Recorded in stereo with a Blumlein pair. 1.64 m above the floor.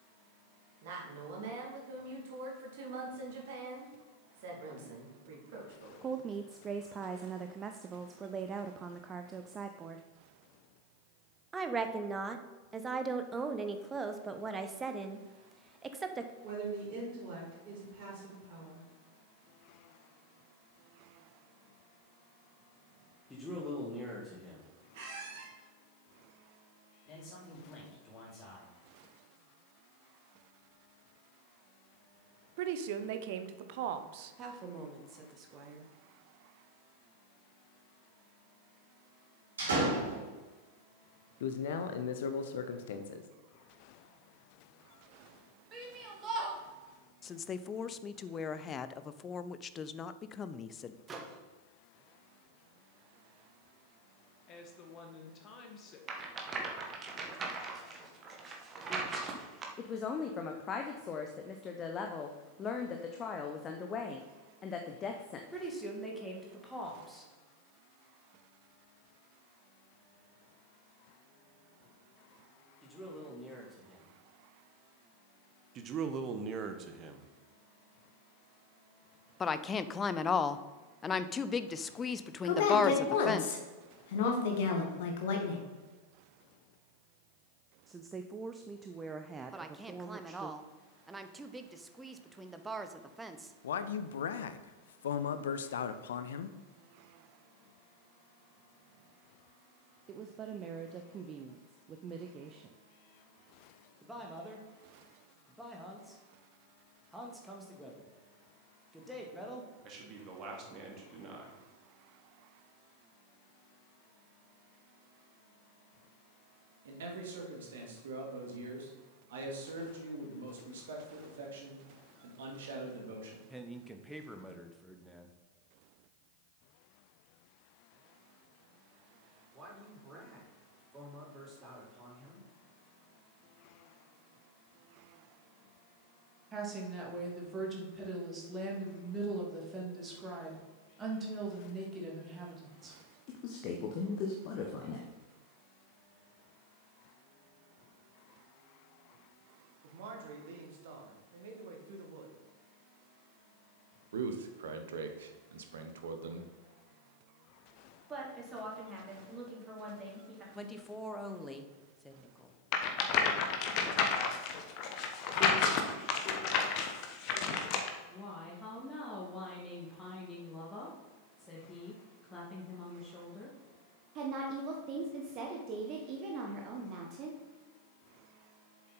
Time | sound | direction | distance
0.8 | a woman speaking | 55° right | 2.5 m
6.0 | a woman speaking | 25° right | 0.6 m
11.5 | a woman speaking | 15° right | 1.0 m
16.4 | a woman speaking | 35° right | 4.5 m
23.3 | a man speaking | 5° left | 1.8 m
24.9 | a squeak | 50° right | 2.5 m
27.1 | a man speaking | 40° left | 4 m
32.6 | a woman speaking | 50° right | 0.8 m
34.4 | a woman speaking | 30° right | 1.7 m
39.6 | a door slam | 70° right | 4 m
41.4 | a man speaking | 55° left | 0.8 m
45.7 | a shout | 30° right | 3 m
47.2 | a woman speaking | 25° left | 0.6 m
51.1 | a microwave | 20° right | 1.3 m
54.5 | a woman speaking | 30° left | 1.8 m
56.1 | a rattle | 25° right | 1.6 m
59.8 | a woman speaking | 25° left | 0.8 m
65.5 | a woman speaking | straight ahead | 2.0 m
72.8 | a man speaking | straight ahead | 2.5 m
75.8 | a man speaking | 30° right | 1.1 m
79.4 | a woman speaking | 20° left | 0.6 m
82.4 | a woman speaking | 55° left | 1.9 m
87.9 | a woman speaking | 15° right | 0.5 m
89.5 | a woman speaking | 10° right | 0.9 m
93.6 | a man speaking | 60° left | 0.5 m
100.1 | a woman speaking | 30° right | 0.7 m
104.0 | a man speaking | straight ahead | 2.0 m
109.8 | a man speaking | 35° right | 2.5 m
116.8 | a man speaking | 60° right | 2 m
123.5 | a man speaking | 5° right | 1.1 m
129.5 | a man speaking | 15° right | 4 m
136.5 | a woman speaking | 20° right | 2.5 m
143.3 | a man speaking | 40° left | 1.1 m
149.8 | a man speaking | 55° right | 2.0 m
154.1 | a man speaking | 65° right | 1.0 m
158.1 | a woman speaking | 20° right | 3.5 m
160.6 | a woman speaking | 5° left | 1.2 m
162.7 | a rattle | 40° left | 1.2 m
168.0 | a woman speaking | 15° left | 2 m
174.2 | a woman speaking | 35° right | 1.3 m